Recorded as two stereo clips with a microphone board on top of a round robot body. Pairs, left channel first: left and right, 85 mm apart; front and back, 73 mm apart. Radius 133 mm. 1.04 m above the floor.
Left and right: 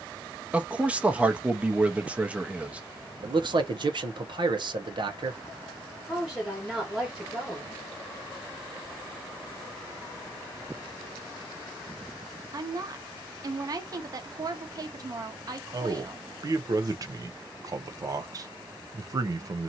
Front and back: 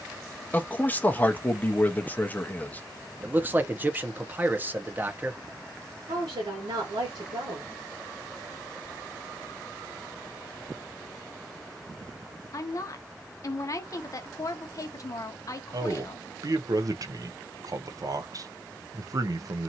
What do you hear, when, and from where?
0.5 s a man speaking: 35° right, 0.8 m
3.2 s a man speaking: 115° right, 0.8 m
6.1 s a woman speaking: straight behind, 1.4 m
12.5 s a woman speaking: 45° right, 0.7 m
15.7 s a man speaking: 140° right, 0.6 m